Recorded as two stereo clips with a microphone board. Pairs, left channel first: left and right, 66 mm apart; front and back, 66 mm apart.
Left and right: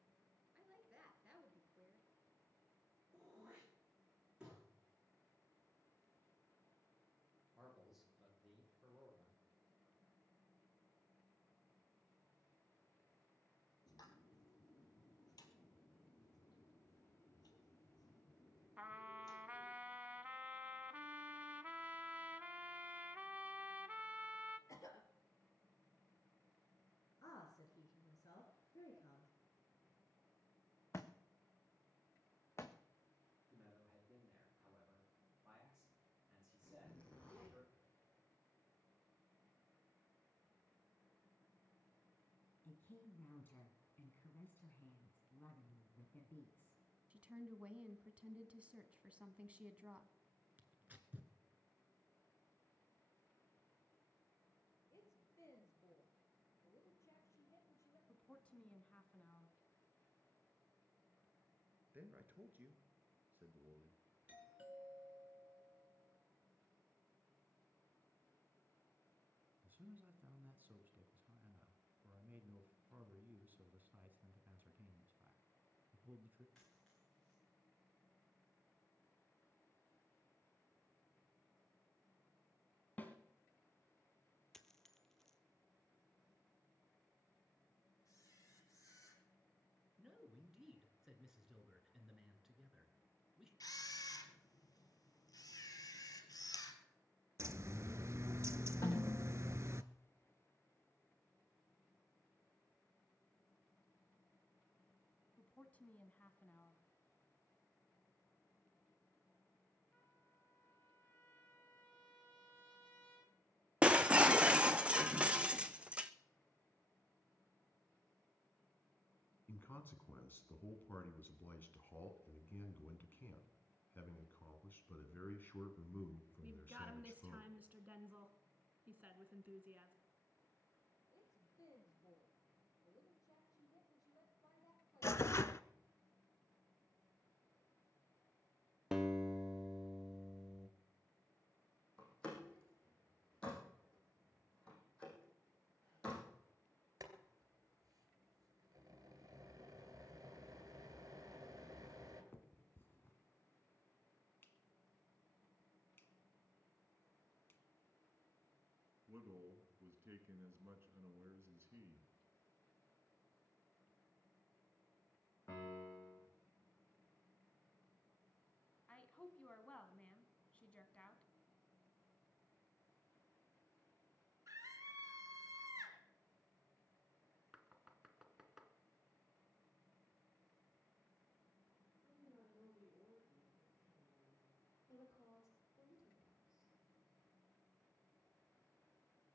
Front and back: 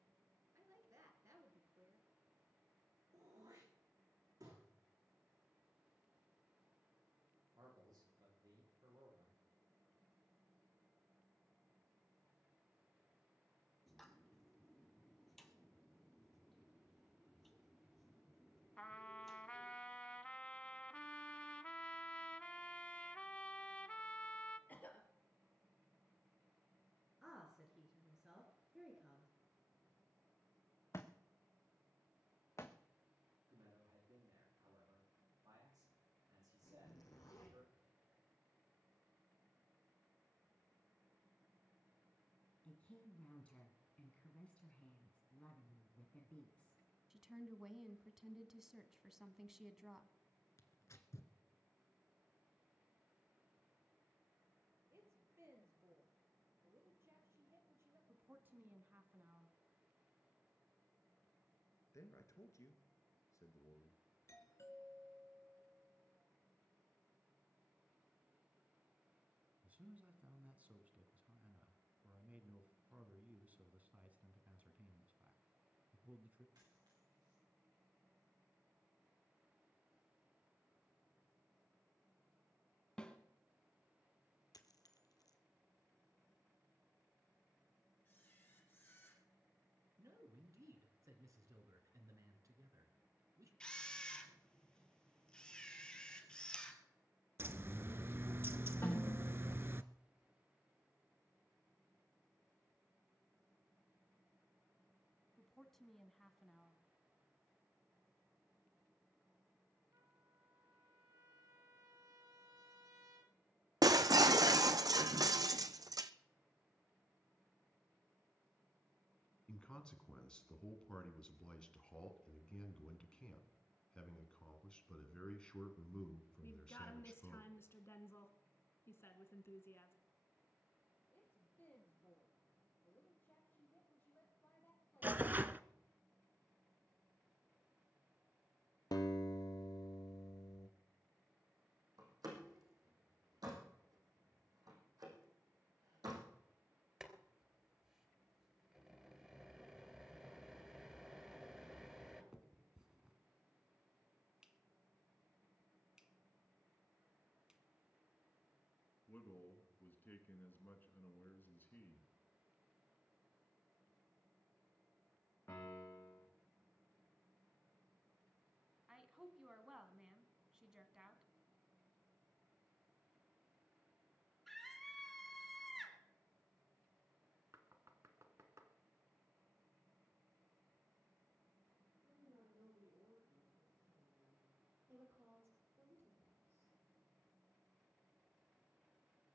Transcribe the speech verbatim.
I like that. That would be cool. Marbles, but V for Aurora. Ah, said he to himself, here he comes. The meadow had been there, however, by accident, as he said. For It came round her and caressed her hands lovingly with the beaks. She turned away and pretended to search for something she had dropped. It's Finn's boy, the little chap she hit when she went report to me in half an hour. There, I told you, said the woman. As soon as I found that soap stick was high enough, for I made no farther use of the sights than to ascertain this fact, I pulled the trigger. No, indeed, said Missus Dilbert and the man together. We... Report to me in half an hour. In consequence, the whole party was obliged to halt and again go into camp, having accomplished but a very short remove from We've their savage foe. We've got him this time, Mister Denzel, he said with enthusiasm. It's Finn's boy, the little chap she hit when she let fly that plane. Woodall was taken as much unawares as he. I hope you are well, ma'am, she jerked out. They were called the Little Ones.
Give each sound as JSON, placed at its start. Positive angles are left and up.
{"t": 0.5, "sound": "a woman speaking", "azimuth_deg": -160, "distance_m": 3.5}
{"t": 3.1, "sound": "throat clearing", "azimuth_deg": -165, "distance_m": 7.5}
{"t": 7.6, "sound": "a man speaking", "azimuth_deg": -175, "distance_m": 6.0}
{"t": 13.9, "sound": "a pop", "azimuth_deg": 85, "distance_m": 2.0}
{"t": 18.8, "sound": "a trumpet", "azimuth_deg": -50, "distance_m": 0.7}
{"t": 24.7, "sound": "a cough", "azimuth_deg": 60, "distance_m": 3.5}
{"t": 27.2, "sound": "a woman speaking", "azimuth_deg": 95, "distance_m": 3.0}
{"t": 30.9, "sound": "a thud", "azimuth_deg": 40, "distance_m": 1.3}
{"t": 33.5, "sound": "a man speaking", "azimuth_deg": -170, "distance_m": 9.5}
{"t": 36.6, "sound": "a zipper", "azimuth_deg": 20, "distance_m": 4.5}
{"t": 42.6, "sound": "a woman speaking", "azimuth_deg": 55, "distance_m": 1.7}
{"t": 47.1, "sound": "a woman speaking", "azimuth_deg": -110, "distance_m": 1.1}
{"t": 50.6, "sound": "tearing paper", "azimuth_deg": -30, "distance_m": 1.3}
{"t": 54.9, "sound": "a woman speaking", "azimuth_deg": 130, "distance_m": 3.5}
{"t": 58.1, "sound": "a woman speaking", "azimuth_deg": 145, "distance_m": 1.4}
{"t": 61.9, "sound": "a man speaking", "azimuth_deg": -30, "distance_m": 2.0}
{"t": 64.3, "sound": "a doorbell", "azimuth_deg": -25, "distance_m": 3.5}
{"t": 69.6, "sound": "a man speaking", "azimuth_deg": -130, "distance_m": 1.3}
{"t": 76.5, "sound": "a dropped coin", "azimuth_deg": 175, "distance_m": 8.5}
{"t": 83.0, "sound": "a snare drum", "azimuth_deg": 60, "distance_m": 1.7}
{"t": 84.5, "sound": "a dropped coin", "azimuth_deg": 5, "distance_m": 1.0}
{"t": 88.0, "sound": "a camera shutter", "azimuth_deg": 60, "distance_m": 6.5}
{"t": 90.0, "sound": "a man speaking", "azimuth_deg": -170, "distance_m": 2.5}
{"t": 93.6, "sound": "a camera shutter", "azimuth_deg": 75, "distance_m": 1.9}
{"t": 97.4, "sound": "a bird", "azimuth_deg": -130, "distance_m": 0.6}
{"t": 98.8, "sound": "a snare drum", "azimuth_deg": 50, "distance_m": 7.0}
{"t": 105.4, "sound": "a woman speaking", "azimuth_deg": 80, "distance_m": 1.1}
{"t": 109.9, "sound": "a trumpet", "azimuth_deg": 160, "distance_m": 8.0}
{"t": 113.8, "sound": "breaking glass", "azimuth_deg": -160, "distance_m": 0.6}
{"t": 119.5, "sound": "a man speaking", "azimuth_deg": 65, "distance_m": 1.9}
{"t": 126.4, "sound": "a woman speaking", "azimuth_deg": -35, "distance_m": 1.9}
{"t": 131.1, "sound": "a woman speaking", "azimuth_deg": 60, "distance_m": 5.5}
{"t": 135.0, "sound": "tearing paper", "azimuth_deg": 125, "distance_m": 0.5}
{"t": 138.9, "sound": "a guitar", "azimuth_deg": -10, "distance_m": 1.3}
{"t": 142.0, "sound": "a door slam", "azimuth_deg": 165, "distance_m": 5.0}
{"t": 147.0, "sound": "boiling", "azimuth_deg": -100, "distance_m": 2.5}
{"t": 152.3, "sound": "a finger snap", "azimuth_deg": 110, "distance_m": 1.3}
{"t": 159.1, "sound": "a man speaking", "azimuth_deg": -50, "distance_m": 2.0}
{"t": 165.5, "sound": "a piano", "azimuth_deg": 45, "distance_m": 4.5}
{"t": 168.9, "sound": "a woman speaking", "azimuth_deg": 120, "distance_m": 1.3}
{"t": 174.5, "sound": "a scream", "azimuth_deg": -90, "distance_m": 2.5}
{"t": 177.5, "sound": "knocking", "azimuth_deg": -165, "distance_m": 1.2}
{"t": 182.0, "sound": "a woman speaking", "azimuth_deg": -175, "distance_m": 9.0}
{"t": 184.9, "sound": "a woman speaking", "azimuth_deg": 125, "distance_m": 5.5}